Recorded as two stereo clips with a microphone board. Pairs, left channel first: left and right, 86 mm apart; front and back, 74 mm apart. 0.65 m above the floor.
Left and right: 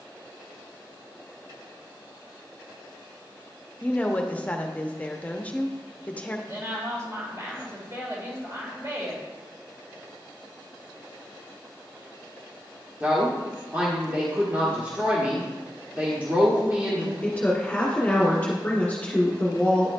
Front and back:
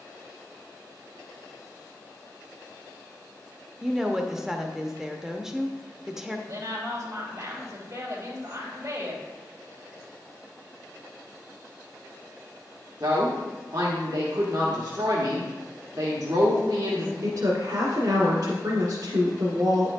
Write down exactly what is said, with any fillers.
You know what the setup is there, don't you? The ter- Then I lost my balance and fell against the iron bed. So, finding they could not destroy me, they drove me into... It took half an hour to bring us to the wall.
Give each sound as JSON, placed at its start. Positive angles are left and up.
{"t": 3.8, "sound": "a woman speaking", "azimuth_deg": 110, "distance_m": 0.7}
{"t": 6.5, "sound": "a woman speaking", "azimuth_deg": -140, "distance_m": 3.0}
{"t": 13.0, "sound": "a woman speaking", "azimuth_deg": -160, "distance_m": 1.3}
{"t": 17.2, "sound": "a woman speaking", "azimuth_deg": 155, "distance_m": 1.7}